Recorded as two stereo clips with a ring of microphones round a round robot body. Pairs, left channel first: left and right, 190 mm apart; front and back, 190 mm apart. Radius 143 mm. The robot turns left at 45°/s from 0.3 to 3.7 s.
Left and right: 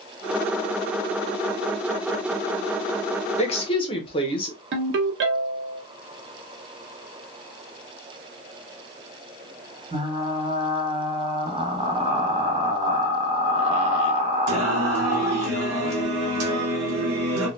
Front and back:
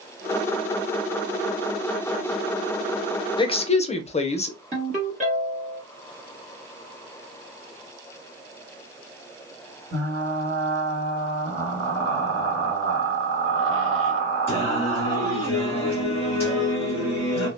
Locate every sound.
3.4 s a woman speaking: 55° left, 0.7 m; by 4.6 s 40° left, 0.7 m
4.7 s a ringtone: 115° right, 0.9 m
9.9 s frying: 155° right, 1.5 m
14.5 s singing: 80° right, 0.9 m